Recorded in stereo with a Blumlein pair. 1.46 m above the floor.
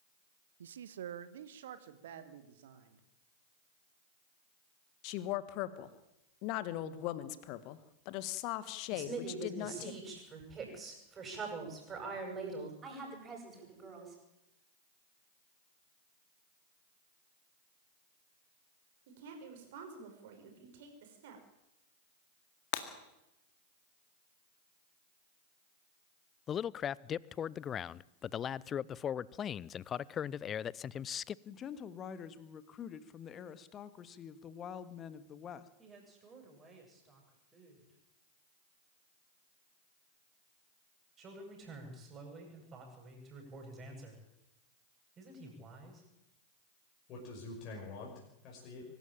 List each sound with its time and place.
0.6 s a man speaking: 65° right, 0.8 m; by 3.0 s 55° right, 3 m
5.0 s a woman speaking: 45° left, 1.5 m
8.9 s a woman speaking: 25° right, 9.5 m
12.8 s a woman speaking: 25° right, 9.5 m
19.1 s a woman speaking: 55° right, 5.5 m
22.7 s breaking glass: 45° left, 1.9 m
26.5 s a man speaking: 25° left, 0.6 m
31.4 s a woman speaking: 25° left, 1.5 m
35.8 s a woman speaking: 20° right, 7.5 m
41.2 s a man speaking: 25° right, 9 m
47.1 s a man speaking: 35° left, 6 m